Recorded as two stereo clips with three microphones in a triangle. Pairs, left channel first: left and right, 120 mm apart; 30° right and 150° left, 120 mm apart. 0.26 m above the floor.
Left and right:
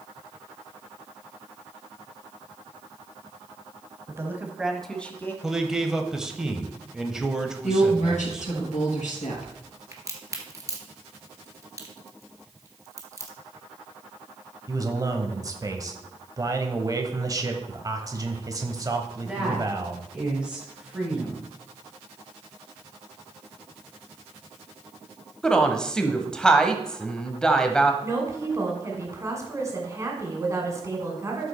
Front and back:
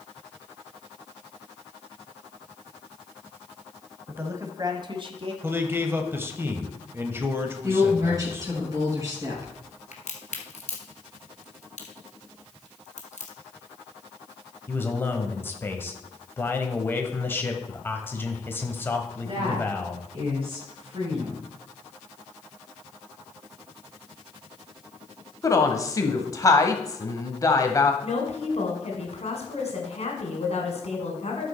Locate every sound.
4.1 s a man speaking: 140° right, 1.2 m; by 5.3 s 155° left, 1.4 m
5.4 s a man speaking: 170° right, 1.0 m
7.6 s a woman speaking: 90° left, 4.5 m
9.9 s a crack: 25° right, 1.8 m
14.7 s a man speaking: 80° right, 1.2 m
19.2 s a woman speaking: 170° right, 4 m
25.4 s a woman speaking: 10° left, 1.1 m
28.0 s a woman speaking: 25° right, 2.5 m